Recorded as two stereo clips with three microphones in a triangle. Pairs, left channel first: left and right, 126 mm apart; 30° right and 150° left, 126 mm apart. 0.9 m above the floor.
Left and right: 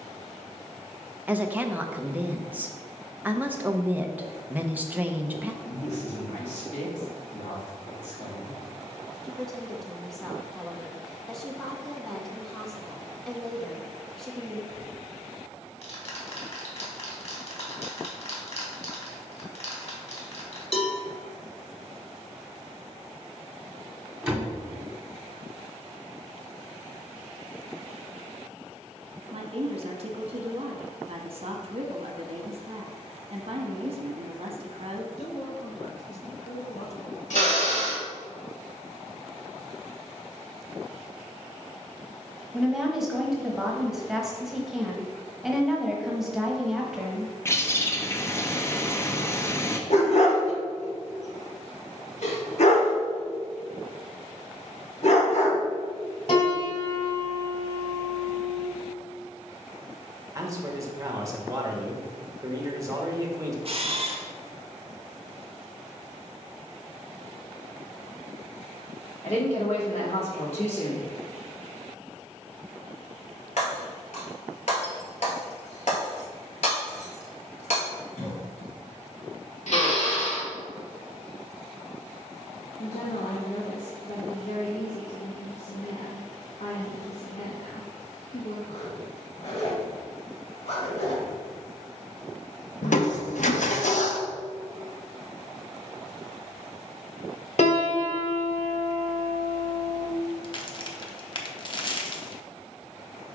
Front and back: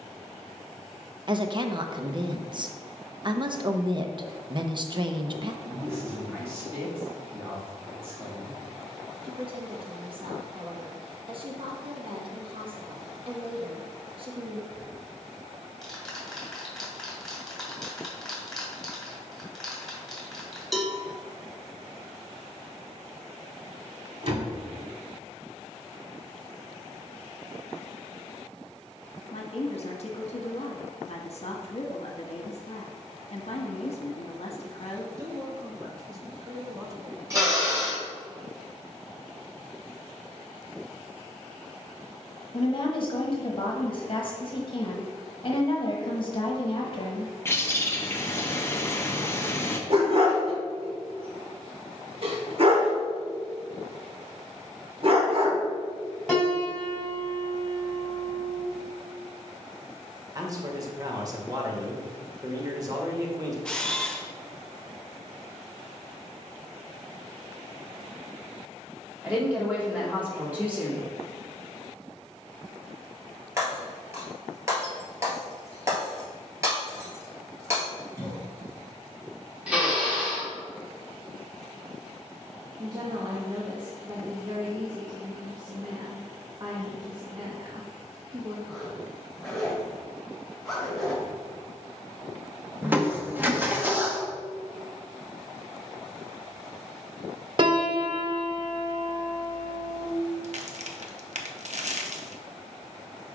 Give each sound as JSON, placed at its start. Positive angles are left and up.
{"t": 1.3, "sound": "a woman speaking", "azimuth_deg": -165, "distance_m": 0.6}
{"t": 5.6, "sound": "a man speaking", "azimuth_deg": 80, "distance_m": 2.5}
{"t": 9.2, "sound": "a woman speaking", "azimuth_deg": 175, "distance_m": 1.2}
{"t": 14.7, "sound": "ticking", "azimuth_deg": 55, "distance_m": 2.0}
{"t": 20.7, "sound": "a cowbell", "azimuth_deg": 60, "distance_m": 1.4}
{"t": 24.2, "sound": "a door slam", "azimuth_deg": -175, "distance_m": 2.0}
{"t": 29.3, "sound": "a woman speaking", "azimuth_deg": -55, "distance_m": 1.1}
{"t": 35.2, "sound": "a man speaking", "azimuth_deg": 90, "distance_m": 1.4}
{"t": 37.3, "sound": "a drill", "azimuth_deg": 85, "distance_m": 2.0}
{"t": 42.5, "sound": "a woman speaking", "azimuth_deg": -5, "distance_m": 1.1}
{"t": 47.5, "sound": "a bird", "azimuth_deg": 30, "distance_m": 0.6}
{"t": 49.9, "sound": "a dog barking", "azimuth_deg": 115, "distance_m": 1.0}
{"t": 56.3, "sound": "a piano", "azimuth_deg": 55, "distance_m": 2.5}
{"t": 60.4, "sound": "a man speaking", "azimuth_deg": -150, "distance_m": 1.3}
{"t": 63.6, "sound": "a camera shutter", "azimuth_deg": -110, "distance_m": 0.8}
{"t": 69.2, "sound": "a woman speaking", "azimuth_deg": 75, "distance_m": 2.5}
{"t": 73.6, "sound": "breaking glass", "azimuth_deg": 85, "distance_m": 1.7}
{"t": 78.2, "sound": "a cough", "azimuth_deg": 85, "distance_m": 2.5}
{"t": 79.7, "sound": "a drill", "azimuth_deg": 70, "distance_m": 1.5}
{"t": 82.8, "sound": "a woman speaking", "azimuth_deg": 100, "distance_m": 0.9}
{"t": 88.7, "sound": "a zipper", "azimuth_deg": 60, "distance_m": 2.5}
{"t": 92.8, "sound": "crushing", "azimuth_deg": 75, "distance_m": 0.7}
{"t": 97.6, "sound": "a piano", "azimuth_deg": 105, "distance_m": 0.8}
{"t": 100.4, "sound": "a crack", "azimuth_deg": 135, "distance_m": 0.7}